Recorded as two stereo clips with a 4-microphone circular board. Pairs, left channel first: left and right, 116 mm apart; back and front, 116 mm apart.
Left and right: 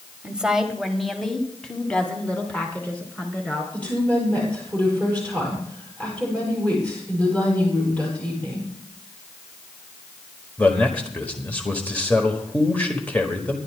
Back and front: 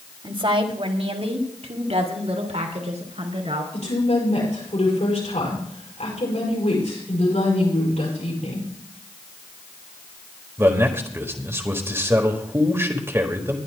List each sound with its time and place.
0.2 s a woman speaking: 15° right, 1.3 m; by 3.6 s 15° left, 3.5 m
3.7 s a woman speaking: 170° left, 9.5 m
10.6 s a man speaking: 30° left, 1.4 m